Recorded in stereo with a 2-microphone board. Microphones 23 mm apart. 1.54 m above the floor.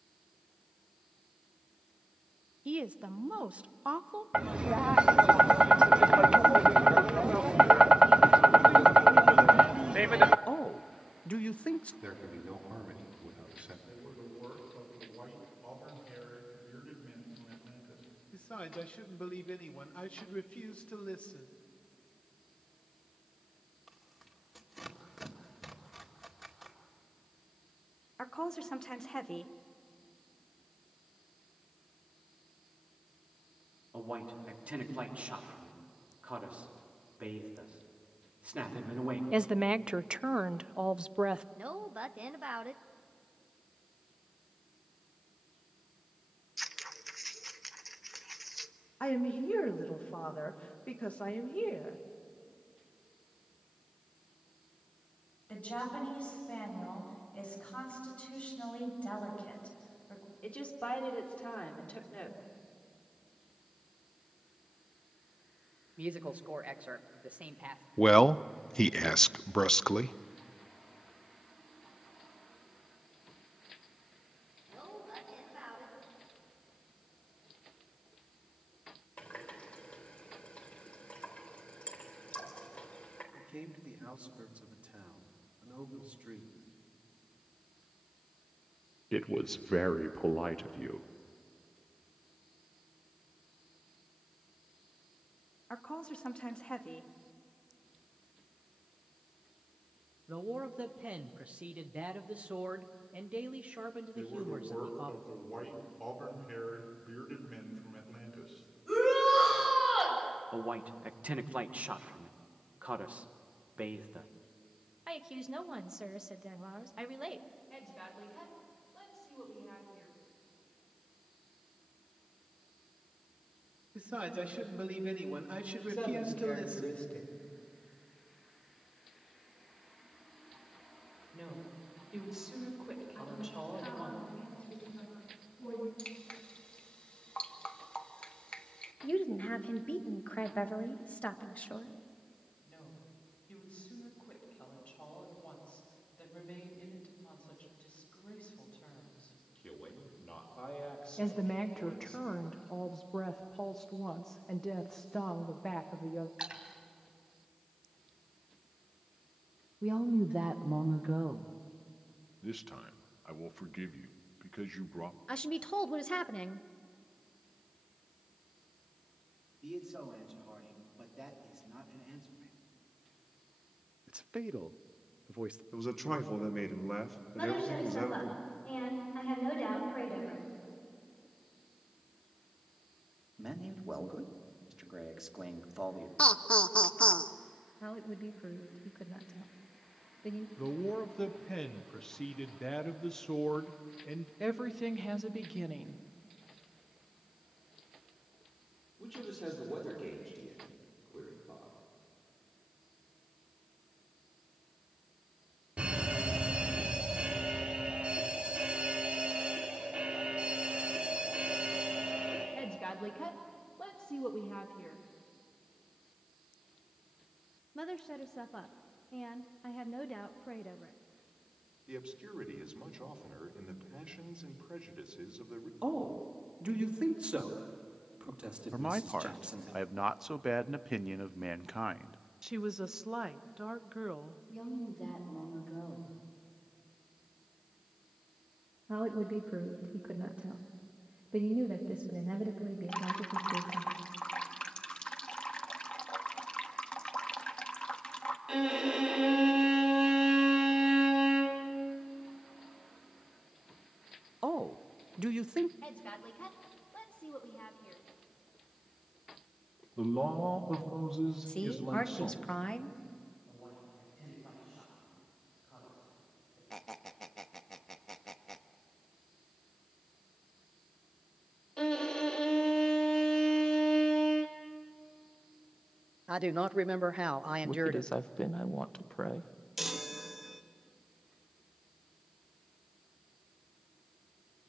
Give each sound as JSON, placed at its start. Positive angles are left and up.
{"t": 2.6, "sound": "a woman speaking", "side_deg": -65, "distance_m": 0.8}
{"t": 4.3, "sound": "tapping", "side_deg": -45, "distance_m": 0.5}
{"t": 10.5, "sound": "a man speaking", "side_deg": 65, "distance_m": 0.7}
{"t": 12.0, "sound": "a man speaking", "side_deg": -65, "distance_m": 5.0}
{"t": 13.9, "sound": "a man speaking", "side_deg": -5, "distance_m": 7.0}
{"t": 18.3, "sound": "a man speaking", "side_deg": 65, "distance_m": 1.9}
{"t": 23.9, "sound": "tearing paper", "side_deg": -5, "distance_m": 2.0}
{"t": 28.2, "sound": "a woman speaking", "side_deg": 30, "distance_m": 1.4}
{"t": 33.9, "sound": "a man speaking", "side_deg": -80, "distance_m": 4.0}
{"t": 39.3, "sound": "a woman speaking", "side_deg": -45, "distance_m": 0.6}
{"t": 41.5, "sound": "a woman speaking", "side_deg": -70, "distance_m": 0.6}
{"t": 46.6, "sound": "scissors", "side_deg": -5, "distance_m": 0.8}
{"t": 49.0, "sound": "a woman speaking", "side_deg": 70, "distance_m": 2.5}
{"t": 55.5, "sound": "a woman speaking", "side_deg": 70, "distance_m": 8.5}
{"t": 60.4, "sound": "a woman speaking", "side_deg": 70, "distance_m": 3.5}
{"t": 66.0, "sound": "a woman speaking", "side_deg": -80, "distance_m": 1.4}
{"t": 68.0, "sound": "a man speaking", "side_deg": 20, "distance_m": 0.5}
{"t": 74.7, "sound": "a woman speaking", "side_deg": -25, "distance_m": 6.0}
{"t": 79.2, "sound": "a running tap", "side_deg": 70, "distance_m": 3.5}
{"t": 83.3, "sound": "a man speaking", "side_deg": -85, "distance_m": 3.5}
{"t": 89.1, "sound": "a man speaking", "side_deg": 20, "distance_m": 0.8}
{"t": 95.7, "sound": "a woman speaking", "side_deg": 50, "distance_m": 2.0}
{"t": 100.3, "sound": "a man speaking", "side_deg": -70, "distance_m": 1.0}
{"t": 104.2, "sound": "a man speaking", "side_deg": 5, "distance_m": 5.0}
{"t": 108.9, "sound": "a shout", "side_deg": 10, "distance_m": 8.5}
{"t": 110.5, "sound": "a man speaking", "side_deg": -90, "distance_m": 1.5}
{"t": 115.1, "sound": "a woman speaking", "side_deg": -25, "distance_m": 1.6}
{"t": 117.7, "sound": "a woman speaking", "side_deg": 15, "distance_m": 8.0}
{"t": 124.0, "sound": "a man speaking", "side_deg": -80, "distance_m": 3.0}
{"t": 125.9, "sound": "a man speaking", "side_deg": 75, "distance_m": 5.5}
{"t": 131.3, "sound": "a woman speaking", "side_deg": -15, "distance_m": 8.0}
{"t": 133.2, "sound": "a woman speaking", "side_deg": 65, "distance_m": 9.5}
{"t": 136.0, "sound": "dripping", "side_deg": 50, "distance_m": 1.7}
{"t": 139.0, "sound": "a woman speaking", "side_deg": 80, "distance_m": 1.7}
{"t": 142.7, "sound": "a woman speaking", "side_deg": 80, "distance_m": 7.5}
{"t": 149.6, "sound": "a man speaking", "side_deg": 50, "distance_m": 3.5}
{"t": 151.2, "sound": "a woman speaking", "side_deg": 25, "distance_m": 1.3}
{"t": 156.4, "sound": "a splash", "side_deg": -40, "distance_m": 3.0}
{"t": 159.8, "sound": "a woman speaking", "side_deg": -70, "distance_m": 1.1}
{"t": 162.4, "sound": "a man speaking", "side_deg": 0, "distance_m": 1.1}
{"t": 165.3, "sound": "a woman speaking", "side_deg": 45, "distance_m": 0.9}
{"t": 169.6, "sound": "a man speaking", "side_deg": -15, "distance_m": 4.0}
{"t": 174.1, "sound": "a man speaking", "side_deg": -50, "distance_m": 0.7}
{"t": 175.7, "sound": "a man speaking", "side_deg": 0, "distance_m": 1.7}
{"t": 177.4, "sound": "a woman speaking", "side_deg": 70, "distance_m": 8.5}
{"t": 183.4, "sound": "a man speaking", "side_deg": -25, "distance_m": 2.0}
{"t": 186.2, "sound": "laughter", "side_deg": 55, "distance_m": 1.0}
{"t": 187.8, "sound": "a woman speaking", "side_deg": 30, "distance_m": 1.9}
{"t": 190.6, "sound": "a man speaking", "side_deg": 25, "distance_m": 1.1}
{"t": 194.4, "sound": "a woman speaking", "side_deg": -5, "distance_m": 1.2}
{"t": 199.0, "sound": "a man speaking", "side_deg": 5, "distance_m": 3.5}
{"t": 205.8, "sound": "a fire alarm", "side_deg": -55, "distance_m": 7.0}
{"t": 212.6, "sound": "a woman speaking", "side_deg": 50, "distance_m": 1.7}
{"t": 217.8, "sound": "a woman speaking", "side_deg": 25, "distance_m": 0.9}
{"t": 221.9, "sound": "a man speaking", "side_deg": -50, "distance_m": 2.5}
{"t": 225.8, "sound": "a man speaking", "side_deg": -55, "distance_m": 2.5}
{"t": 228.7, "sound": "a man speaking", "side_deg": -15, "distance_m": 0.6}
{"t": 232.4, "sound": "a woman speaking", "side_deg": -25, "distance_m": 0.9}
{"t": 234.5, "sound": "a woman speaking", "side_deg": 30, "distance_m": 3.0}
{"t": 238.9, "sound": "a woman speaking", "side_deg": -70, "distance_m": 2.0}
{"t": 242.9, "sound": "dripping", "side_deg": 45, "distance_m": 1.3}
{"t": 248.5, "sound": "a violin", "side_deg": -25, "distance_m": 4.5}
{"t": 254.4, "sound": "a man speaking", "side_deg": -40, "distance_m": 0.7}
{"t": 255.8, "sound": "a woman speaking", "side_deg": 80, "distance_m": 3.0}
{"t": 260.0, "sound": "a man speaking", "side_deg": -25, "distance_m": 1.8}
{"t": 261.5, "sound": "a woman speaking", "side_deg": 45, "distance_m": 1.5}
{"t": 263.5, "sound": "a man speaking", "side_deg": 30, "distance_m": 9.5}
{"t": 266.7, "sound": "a squeak", "side_deg": 15, "distance_m": 1.0}
{"t": 271.8, "sound": "a violin", "side_deg": 35, "distance_m": 2.5}
{"t": 276.3, "sound": "a man speaking", "side_deg": -40, "distance_m": 0.6}
{"t": 277.6, "sound": "a woman speaking", "side_deg": 40, "distance_m": 0.8}
{"t": 279.8, "sound": "a chime", "side_deg": -10, "distance_m": 1.2}